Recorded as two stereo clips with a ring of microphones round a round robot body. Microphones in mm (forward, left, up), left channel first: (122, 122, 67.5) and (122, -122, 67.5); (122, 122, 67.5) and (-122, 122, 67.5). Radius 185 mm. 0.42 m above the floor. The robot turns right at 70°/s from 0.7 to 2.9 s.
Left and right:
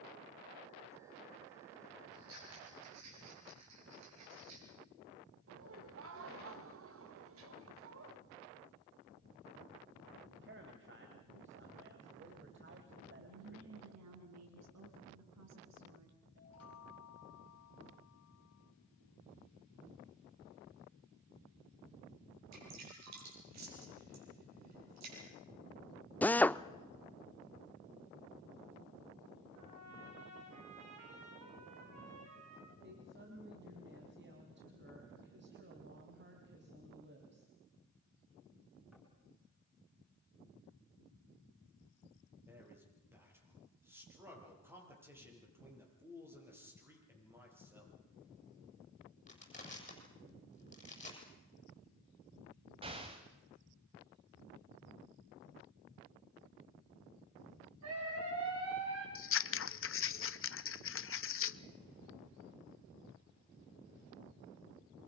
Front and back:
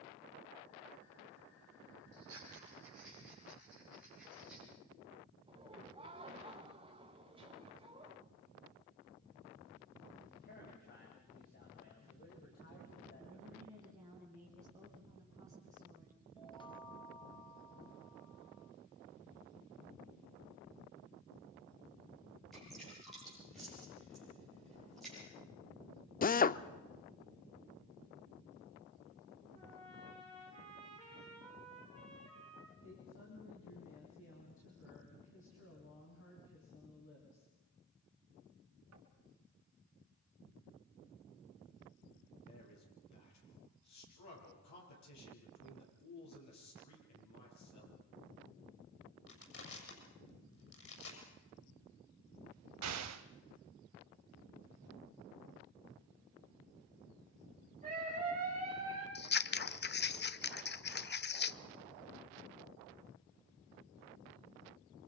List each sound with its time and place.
2.1 s scissors: 150° right, 7 m; by 4.7 s 95° right, 7 m
5.5 s laughter: 110° right, 1.8 m
10.2 s a man speaking: 55° right, 3 m
13.2 s a woman speaking: 100° right, 5 m
16.4 s a chime: 70° left, 1.5 m
22.5 s dripping: 90° right, 8 m
26.2 s a drill: 10° left, 0.7 m
29.6 s a trumpet: 80° right, 6.5 m
32.8 s a woman speaking: 50° right, 3.5 m
38.9 s knocking: straight behind, 3.5 m
42.5 s a man speaking: 10° right, 9.5 m
49.3 s crushing: 30° left, 7.5 m
52.8 s an explosion: 165° right, 1.2 m
57.8 s a scream: 115° right, 4 m
59.1 s scissors: 50° left, 0.9 m